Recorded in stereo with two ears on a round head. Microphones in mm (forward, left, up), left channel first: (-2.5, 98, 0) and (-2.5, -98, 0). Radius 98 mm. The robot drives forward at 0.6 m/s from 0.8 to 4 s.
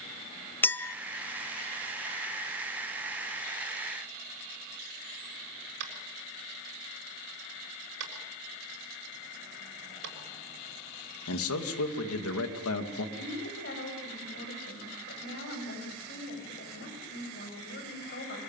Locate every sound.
0.6 s a clink: 10° left (ahead or behind), 0.6 m
5.8 s tapping: 60° right (ahead or behind), 6 m
11.3 s a man speaking: 75° left (ahead or behind), 2.5 m
13.2 s a woman speaking: 50° left (ahead or behind), 8.5 m